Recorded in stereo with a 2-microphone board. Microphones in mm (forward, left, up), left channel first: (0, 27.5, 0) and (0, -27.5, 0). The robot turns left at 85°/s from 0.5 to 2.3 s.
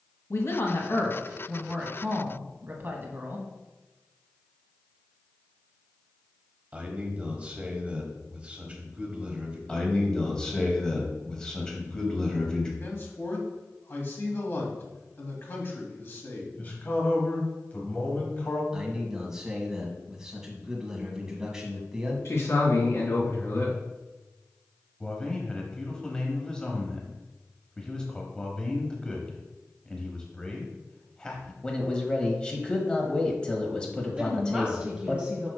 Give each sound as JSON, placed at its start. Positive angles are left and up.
{"t": 0.3, "sound": "a woman speaking", "azimuth_deg": 100, "distance_m": 1.6}
{"t": 6.7, "sound": "a man speaking", "side_deg": -20, "distance_m": 1.3}
{"t": 9.7, "sound": "a man speaking", "side_deg": 15, "distance_m": 1.6}
{"t": 12.8, "sound": "a man speaking", "side_deg": 40, "distance_m": 1.7}
{"t": 16.6, "sound": "a man speaking", "side_deg": 35, "distance_m": 1.7}
{"t": 18.7, "sound": "a man speaking", "side_deg": -10, "distance_m": 1.7}
{"t": 22.2, "sound": "a man speaking", "side_deg": 50, "distance_m": 2.5}
{"t": 25.0, "sound": "a man speaking", "side_deg": 15, "distance_m": 1.0}
{"t": 31.6, "sound": "a man speaking", "side_deg": 15, "distance_m": 1.3}
{"t": 34.2, "sound": "a woman speaking", "side_deg": -20, "distance_m": 1.4}